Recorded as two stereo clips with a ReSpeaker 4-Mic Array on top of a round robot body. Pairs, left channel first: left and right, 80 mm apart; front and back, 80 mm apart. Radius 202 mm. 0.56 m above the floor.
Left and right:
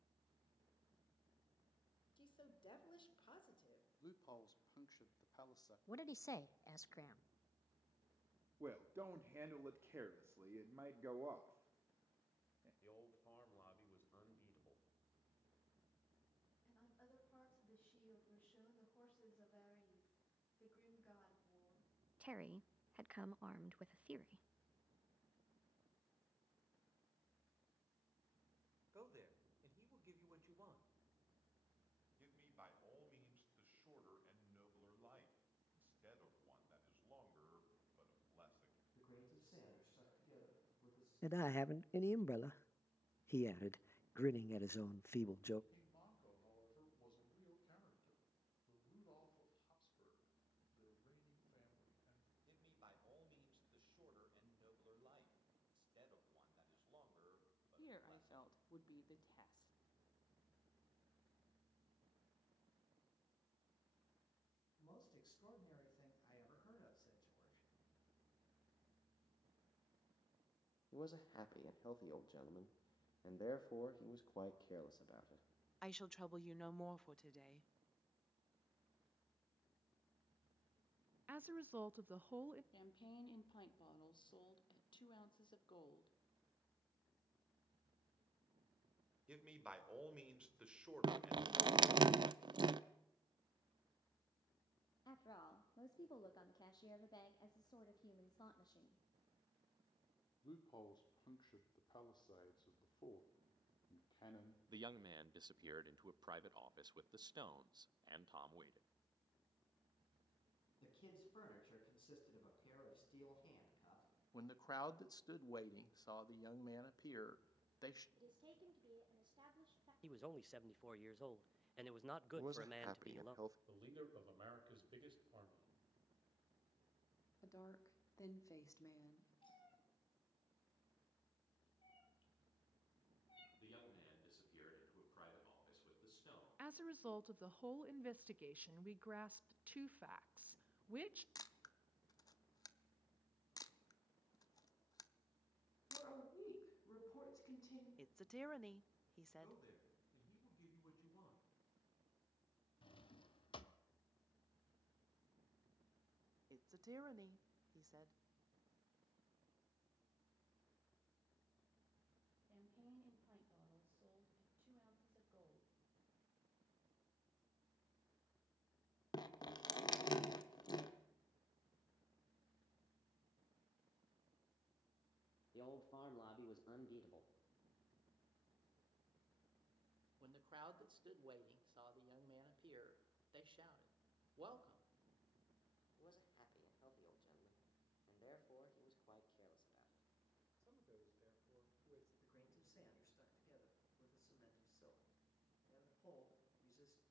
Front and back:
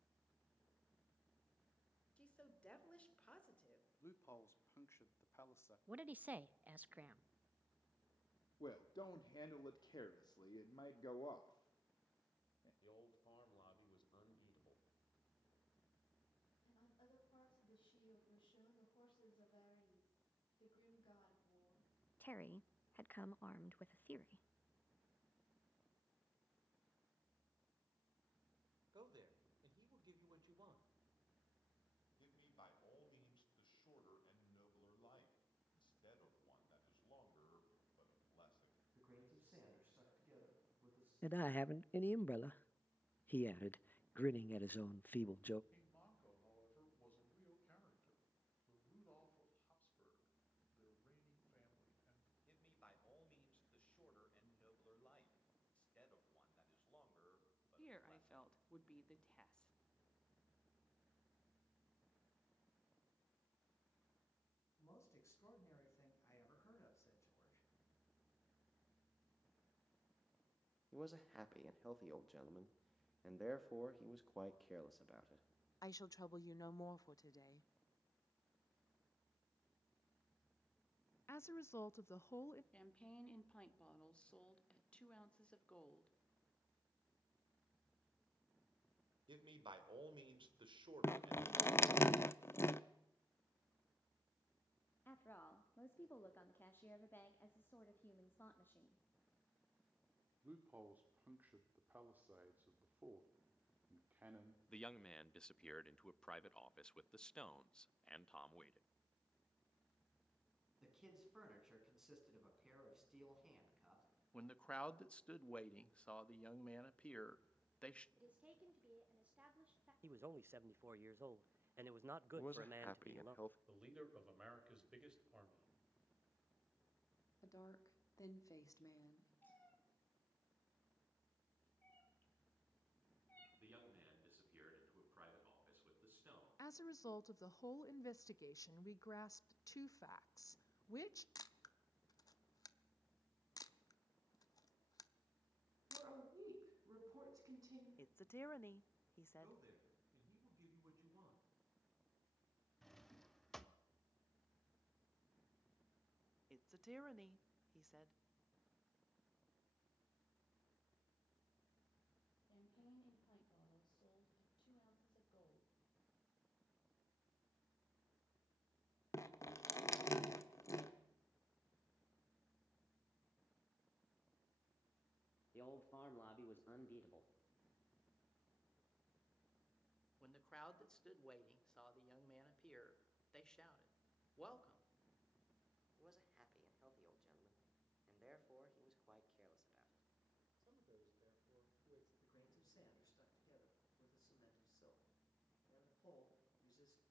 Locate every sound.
2.2 s a woman speaking: 75° left, 3 m
4.0 s a man speaking: 55° left, 1.7 m
5.9 s a man speaking: 120° left, 0.9 m
8.6 s a man speaking: 30° right, 1.5 m
12.8 s a man speaking: 25° left, 3 m
16.6 s a woman speaking: 20° left, 5.5 m
22.2 s a woman speaking: 35° right, 0.6 m
28.9 s a man speaking: 145° right, 3 m
32.2 s a man speaking: 20° right, 4.5 m
39.0 s a man speaking: 115° left, 8 m
41.2 s a man speaking: 55° left, 0.6 m
45.7 s a man speaking: 70° left, 5.5 m
52.5 s a man speaking: 75° right, 4.5 m
57.8 s a woman speaking: 80° left, 1.6 m
64.8 s a man speaking: 55° left, 6 m
70.9 s a man speaking: 90° left, 1.4 m
75.8 s a woman speaking: 10° left, 0.7 m
81.3 s a woman speaking: 35° right, 0.7 m
82.7 s a woman speaking: 75° left, 2 m
89.3 s a man speaking: 170° right, 3.5 m
91.0 s dripping: 60° right, 0.6 m
95.0 s a woman speaking: 65° left, 2 m
100.4 s a man speaking: 110° left, 2 m
104.7 s a man speaking: 80° right, 0.8 m
110.8 s a man speaking: 95° left, 7 m
114.3 s a man speaking: 75° left, 1.3 m
118.2 s a woman speaking: 105° right, 2.5 m
120.0 s a man speaking: 175° right, 0.7 m
122.4 s a man speaking: 60° right, 0.8 m
123.7 s a man speaking: 100° right, 4.5 m
127.4 s a woman speaking: 45° left, 2.5 m
129.4 s a cat meowing: 70° left, 3.5 m
133.6 s a man speaking: 115° left, 9 m
136.6 s a woman speaking: 25° right, 1.0 m
141.3 s a camera shutter: 45° left, 0.7 m
145.9 s a woman speaking: 135° left, 8.5 m
148.0 s a woman speaking: 10° left, 0.8 m
149.4 s a man speaking: 130° left, 8.5 m
152.8 s a drawer: 85° left, 1.0 m
156.5 s a woman speaking: 95° right, 1.1 m
162.5 s a woman speaking: 25° right, 3.5 m
169.1 s dripping: 55° left, 1.2 m
175.5 s a man speaking: 65° left, 2 m
180.2 s a man speaking: 80° right, 2.5 m
186.0 s a man speaking: 100° left, 2.5 m
190.6 s a man speaking: 145° right, 4 m
192.2 s a man speaking: 40° left, 10 m